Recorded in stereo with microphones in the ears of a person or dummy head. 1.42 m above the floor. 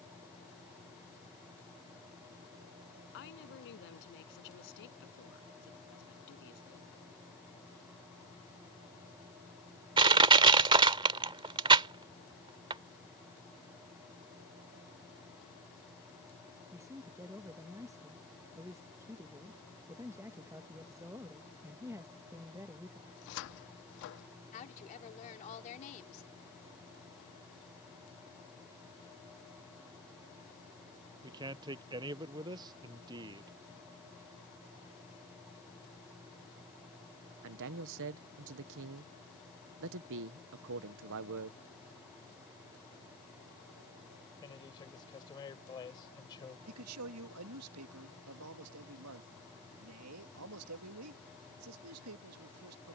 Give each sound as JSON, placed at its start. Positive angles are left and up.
{"t": 3.1, "sound": "a woman speaking", "side_deg": 60}
{"t": 10.0, "sound": "crushing", "side_deg": -25}
{"t": 16.7, "sound": "a man speaking", "side_deg": -10}
{"t": 23.1, "sound": "a cupboard door", "side_deg": 55}
{"t": 24.5, "sound": "a woman speaking", "side_deg": 40}
{"t": 31.2, "sound": "a man speaking", "side_deg": -25}
{"t": 37.4, "sound": "a man speaking", "side_deg": -60}
{"t": 44.4, "sound": "a man speaking", "side_deg": 25}
{"t": 46.7, "sound": "a man speaking", "side_deg": -80}